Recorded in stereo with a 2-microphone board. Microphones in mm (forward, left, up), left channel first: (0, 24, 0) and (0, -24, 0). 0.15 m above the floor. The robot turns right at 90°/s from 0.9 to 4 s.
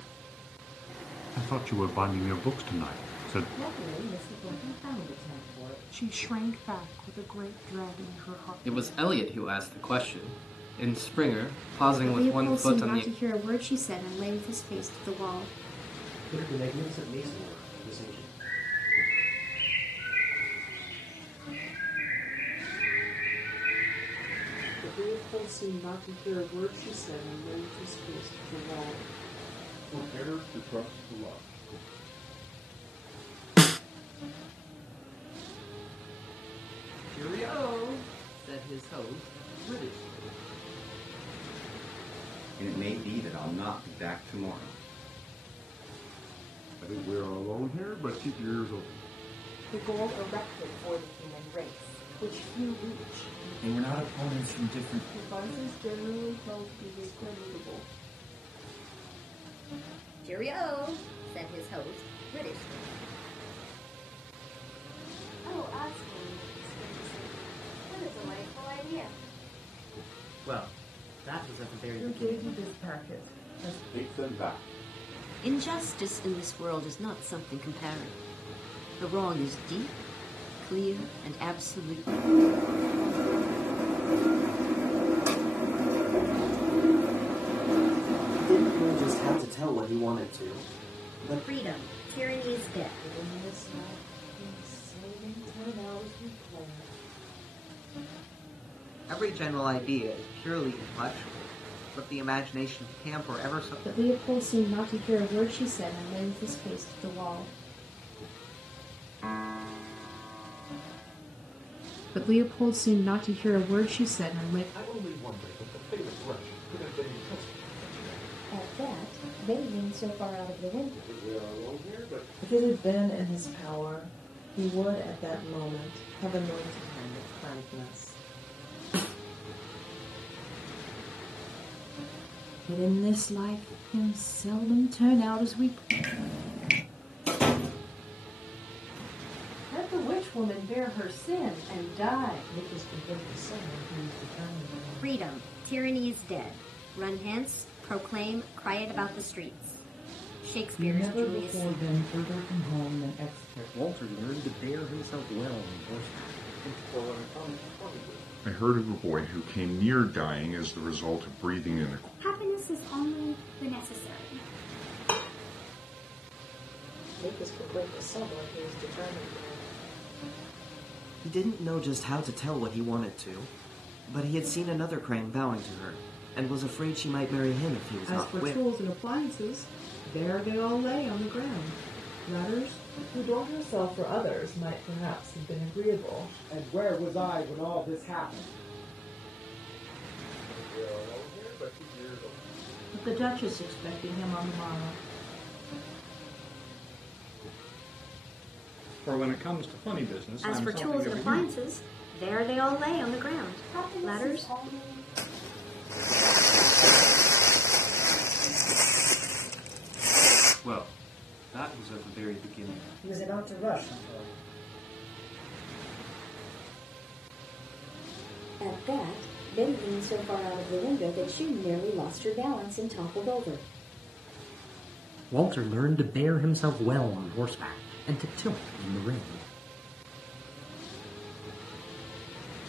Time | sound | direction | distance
1.4 | a man speaking | 15° right (ahead or behind) | 1.1 m
3.6 | a woman speaking | 125° left | 2.5 m
5.9 | a woman speaking | centre (ahead or behind) | 1.2 m
8.7 | a man speaking | 15° left (ahead or behind) | 1.3 m
12.1 | a woman speaking | 10° right (ahead or behind) | 1.5 m
16.3 | a man speaking | 15° left (ahead or behind) | 3 m
18.4 | a bird | 70° left (ahead or behind) | 5 m
24.8 | a woman speaking | 65° left (ahead or behind) | 4 m
29.9 | a man speaking | 40° right (ahead or behind) | 3.5 m
33.6 | a snare drum | 5° left (ahead or behind) | 0.6 m
37.1 | a woman speaking | centre (ahead or behind) | 1.7 m
42.6 | a man speaking | 50° right (ahead or behind) | 2.5 m
46.8 | a man speaking | 10° left (ahead or behind) | 1.3 m
49.7 | a woman speaking | 50° left (ahead or behind) | 7 m
53.6 | a man speaking | 35° right (ahead or behind) | 3 m
55.1 | a woman speaking | 45° right (ahead or behind) | 5 m
60.2 | a woman speaking | 5° right (ahead or behind) | 2.5 m
65.5 | a woman speaking | 30° left (ahead or behind) | 8.5 m
70.5 | a man speaking | 50° right (ahead or behind) | 2 m
72.0 | a woman speaking | 45° left (ahead or behind) | 2 m
73.9 | a man speaking | 65° left (ahead or behind) | 5 m
75.4 | a woman speaking | 15° right (ahead or behind) | 1.1 m
82.1 | dishes clattering | 65° right (ahead or behind) | 5 m
88.4 | a man speaking | 55° right (ahead or behind) | 6 m
91.5 | a woman speaking | 35° left (ahead or behind) | 2.5 m
93.0 | a woman speaking | 65° left (ahead or behind) | 6.5 m
99.1 | a man speaking | 20° left (ahead or behind) | 1.5 m
103.8 | a woman speaking | 15° right (ahead or behind) | 5 m
109.2 | a piano | 25° right (ahead or behind) | 3.5 m
112.2 | a woman speaking | 20° right (ahead or behind) | 1.4 m
114.7 | a man speaking | 25° right (ahead or behind) | 5 m
118.5 | a woman speaking | 20° right (ahead or behind) | 3.5 m
121.0 | a man speaking | 50° right (ahead or behind) | 3.5 m
122.4 | a woman speaking | 40° left (ahead or behind) | 5 m
128.9 | a snare drum | 40° right (ahead or behind) | 2 m
132.7 | a woman speaking | 15° left (ahead or behind) | 1.4 m
135.9 | dripping | 20° right (ahead or behind) | 3.5 m
137.3 | a door slam | 25° left (ahead or behind) | 2.5 m
139.7 | a woman speaking | 10° left (ahead or behind) | 6.5 m
142.5 | a woman speaking | 65° right (ahead or behind) | 5.5 m
145.0 | a woman speaking | 30° right (ahead or behind) | 1.3 m
150.8 | a woman speaking | 30° left (ahead or behind) | 2.5 m
153.7 | a man speaking | 55° left (ahead or behind) | 2 m
156.9 | a man speaking | 60° left (ahead or behind) | 7 m
158.4 | a man speaking | 25° right (ahead or behind) | 1.4 m
162.2 | a woman speaking | 45° left (ahead or behind) | 2 m
165.1 | dishes clattering | 35° left (ahead or behind) | 1.2 m
167.2 | a woman speaking | 45° left (ahead or behind) | 7.5 m
171.2 | a man speaking | 10° left (ahead or behind) | 1.3 m
178.1 | a woman speaking | 65° left (ahead or behind) | 3 m
183.1 | a woman speaking | 65° left (ahead or behind) | 2.5 m
186.5 | a woman speaking | 50° left (ahead or behind) | 3 m
190.5 | a man speaking | 70° left (ahead or behind) | 5.5 m
192.9 | a woman speaking | 15° right (ahead or behind) | 2 m
199.1 | a man speaking | 10° right (ahead or behind) | 3 m
200.4 | a woman speaking | 15° left (ahead or behind) | 1.6 m
203.7 | a woman speaking | 35° left (ahead or behind) | 6 m
205.2 | crumpling | 75° left (ahead or behind) | 0.5 m
210.6 | a man speaking | 15° left (ahead or behind) | 1.5 m
213.0 | a man speaking | 60° left (ahead or behind) | 3.5 m
218.6 | a woman speaking | 45° right (ahead or behind) | 3 m
225.3 | a man speaking | 45° right (ahead or behind) | 1.6 m